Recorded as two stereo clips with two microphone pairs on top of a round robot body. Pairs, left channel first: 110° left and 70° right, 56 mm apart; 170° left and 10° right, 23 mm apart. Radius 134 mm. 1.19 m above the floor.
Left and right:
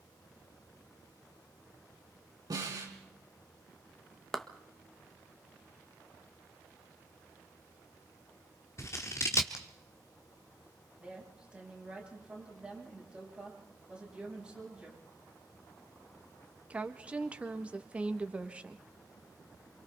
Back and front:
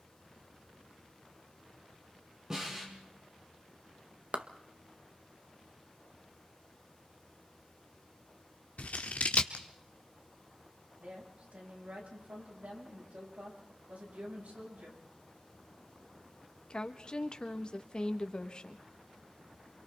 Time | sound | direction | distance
2.5 | a snare drum | 75° right | 5.5 m
4.3 | a clap | 25° left | 1.7 m
8.8 | scissors | 150° left | 1.0 m
11.0 | a woman speaking | 5° left | 9 m
16.7 | a woman speaking | 140° right | 2 m